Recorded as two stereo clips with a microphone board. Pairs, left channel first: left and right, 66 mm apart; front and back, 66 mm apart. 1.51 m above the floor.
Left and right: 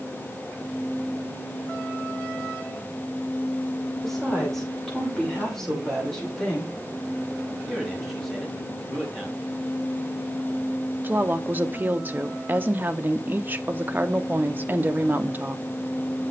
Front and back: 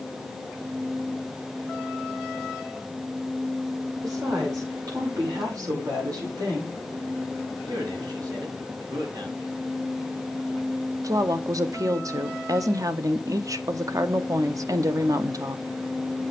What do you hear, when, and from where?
4.0 s a woman speaking: 175° left, 7 m; by 6.7 s 170° left, 5 m
7.7 s a man speaking: straight behind, 3 m
11.0 s a woman speaking: 150° right, 0.7 m